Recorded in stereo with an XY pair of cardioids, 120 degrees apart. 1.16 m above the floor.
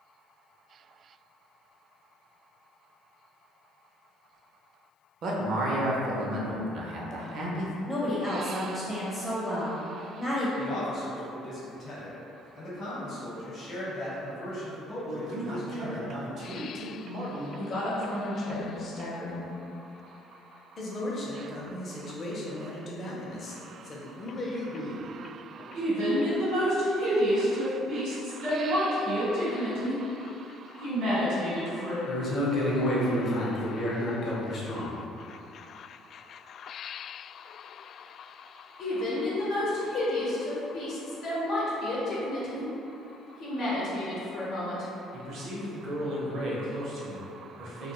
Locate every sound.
5.2 s a man speaking: 60° right, 0.5 m
7.9 s a woman speaking: 5° left, 0.5 m
10.6 s a man speaking: 45° left, 1.0 m
15.1 s a man speaking: 55° right, 0.5 m
17.6 s a woman speaking: 45° left, 0.8 m
20.8 s a man speaking: 35° left, 0.6 m
24.2 s a man speaking: 30° left, 0.5 m
25.7 s a woman speaking: 70° right, 1.1 m
32.1 s a man speaking: 45° left, 0.8 m
38.8 s a woman speaking: 60° left, 0.8 m
45.1 s a man speaking: 65° right, 0.7 m